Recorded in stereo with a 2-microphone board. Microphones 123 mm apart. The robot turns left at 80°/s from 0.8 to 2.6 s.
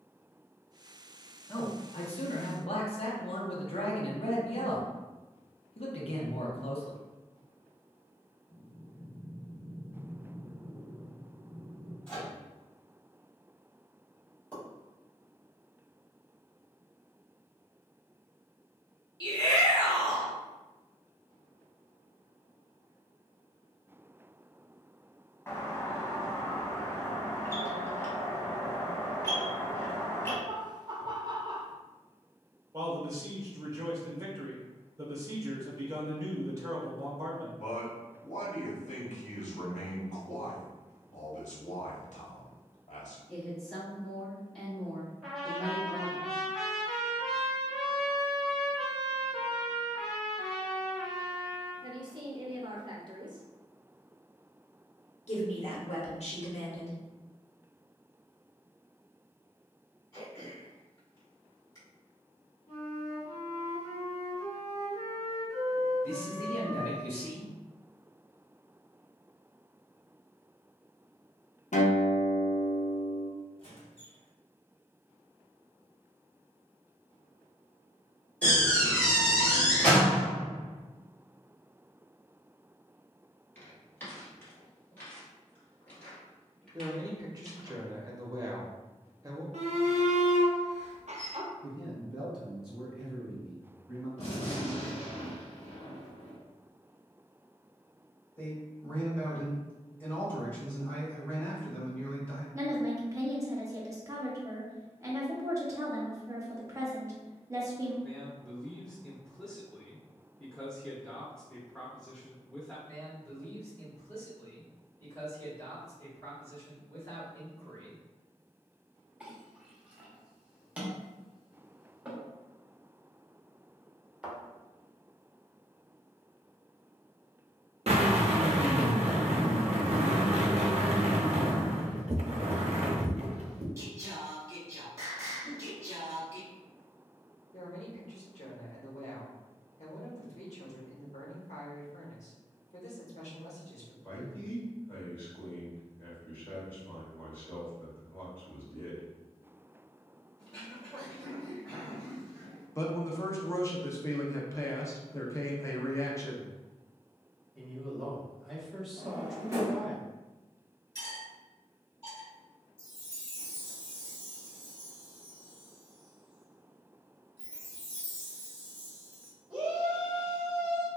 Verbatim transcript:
No, I'd sooner have a black satin one with a dragon in red and yellow. He looked again more closely. While the besieged rejoiced in victory, the besiegers had begun anew the terrible bombardment. But why do you think he has remained quiet all this while, Tom? Asked. It had sunk more and more. The muddy bottom. Have you seen any of our factories? Give me that weapon, she demanded. This is the end, you see. There are many pictures of Gerda at the well. And what... Again, Beltons were everywhere. Remember? They ran about in, in all directions, and I, I ran after them and nearly died. None of my companions had as yet discovered her, and nothing more to tell them of her for the present, lest we... Man believes implicitly because he adopts a proposition without... Man believes implicitly because he adopts a proposition without inquiry. There are many pictures of Jonah and the whale, and one of the three children in the burning fiery furnace. For this and special messages from... Mikey, I exclaimed, after satisfying myself that the fox was dead. But when the first rush of this feeling had passed, there came a reaction. In you alone, I first saw true fire.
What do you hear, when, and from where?
1.5 s a man speaking: 155° left, 0.7 m; by 7.0 s 70° left, 0.7 m
8.5 s breathing: 5° right (ahead or behind), 1.2 m
12.1 s a microwave: 10° left (ahead or behind), 2.0 m
14.5 s a pop: 10° left (ahead or behind), 1.7 m
19.2 s a shout: 35° left (ahead or behind), 1.4 m
25.5 s a doorbell: 20° left (ahead or behind), 0.7 m
30.5 s laughter: 35° right (ahead or behind), 0.5 m
32.7 s a man speaking: 25° right (ahead or behind), 1.1 m
37.6 s a man speaking: 70° left (ahead or behind), 1.0 m
43.3 s a woman speaking: 5° left (ahead or behind), 1.7 m
45.2 s a trumpet: centre (ahead or behind), 1.3 m
51.8 s a woman speaking: 40° right (ahead or behind), 0.7 m
55.3 s a woman speaking: 60° left (ahead or behind), 1.0 m
60.1 s throat clearing: 30° left (ahead or behind), 1.8 m
62.7 s a flute: 25° left (ahead or behind), 1.1 m
66.0 s a man speaking: 70° left (ahead or behind), 1.0 m
71.7 s a guitar: 75° left (ahead or behind), 0.6 m
73.6 s a squeak: 45° left (ahead or behind), 1.0 m
78.4 s a door slam: 10° left (ahead or behind), 1.7 m
83.5 s footsteps: 20° left (ahead or behind), 1.7 m; by 87.7 s 5° left (ahead or behind), 2.5 m
86.7 s a man speaking: 30° right (ahead or behind), 0.7 m
89.5 s a shout: 65° right (ahead or behind), 0.7 m
91.6 s a man speaking: 5° right (ahead or behind), 2.0 m
94.2 s a gunshot: 55° left (ahead or behind), 1.0 m
98.4 s a man speaking: 15° left (ahead or behind), 1.9 m
102.5 s a woman speaking: 25° right (ahead or behind), 0.8 m
108.0 s a man speaking: 10° left (ahead or behind), 0.6 m
112.9 s a man speaking: 25° left (ahead or behind), 1.7 m
119.2 s a clink: 10° right (ahead or behind), 0.7 m
124.2 s a thud: 10° right (ahead or behind), 1.0 m
127.9 s a drill: 60° right (ahead or behind), 0.6 m
133.8 s singing: 20° right (ahead or behind), 0.9 m
135.4 s a whoosh: 10° left (ahead or behind), 0.6 m
137.5 s a man speaking: 65° left (ahead or behind), 0.9 m
144.0 s a man speaking: 20° left (ahead or behind), 1.7 m
150.4 s throat clearing: 10° left (ahead or behind), 1.8 m
152.8 s a man speaking: 25° left (ahead or behind), 0.5 m
157.6 s a man speaking: centre (ahead or behind), 0.9 m
159.0 s a drawer: 20° right (ahead or behind), 0.8 m
160.9 s cutlery clinking: 25° left (ahead or behind), 1.9 m
162.8 s a chime: 50° left (ahead or behind), 1.1 m
169.5 s a shout: 10° right (ahead or behind), 1.6 m